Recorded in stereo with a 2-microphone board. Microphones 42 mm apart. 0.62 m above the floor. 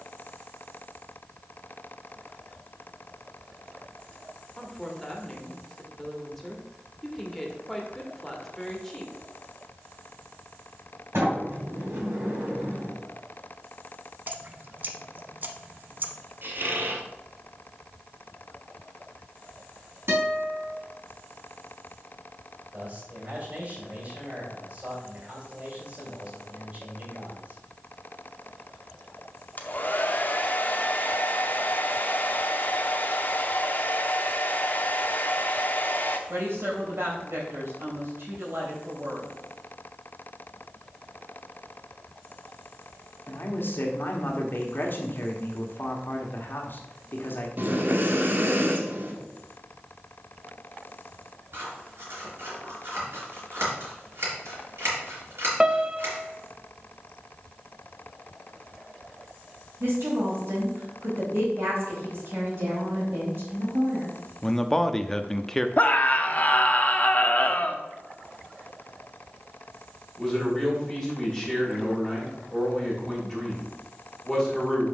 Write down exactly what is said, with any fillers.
On Fourth Avenue, said Billy Windsor, you can get quite good flats very cheap. Thus, the imagination of ancient America sought in the constellation symbols of the unchanging gods. Ready circled the back projectors, almost too delighted for words. When I was sick, my mother bade Gretchen carry me to a far part of the house, because I... Mister Ralston put the big basket he was carrying down on a bench in the corner. When the body had been carried... Was it a real feast we had shared an overnight, or only a quaint dream? Was Haru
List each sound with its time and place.
4.6 s a woman speaking: 5° left (ahead or behind), 1.7 m
11.1 s a sliding door: 70° right (ahead or behind), 3 m
14.3 s dripping: 50° right (ahead or behind), 0.8 m
16.4 s a squeak: 55° right (ahead or behind), 1.6 m
20.1 s a guitar: 75° right (ahead or behind), 4 m
22.7 s a man speaking: 35° right (ahead or behind), 3 m
29.6 s a hair dryer: 45° left (ahead or behind), 0.8 m
36.3 s a woman speaking: 65° right (ahead or behind), 3 m
43.3 s a man speaking: 60° left (ahead or behind), 1.5 m
47.6 s breathing: 50° right (ahead or behind), 1.1 m
51.5 s scissors: 65° right (ahead or behind), 3.5 m
55.6 s a piano: 15° right (ahead or behind), 0.6 m
59.8 s a woman speaking: 65° right (ahead or behind), 3.5 m
64.4 s a man speaking: 15° left (ahead or behind), 0.6 m
65.8 s a scream: 40° left (ahead or behind), 0.9 m
70.2 s a man speaking: 5° right (ahead or behind), 3 m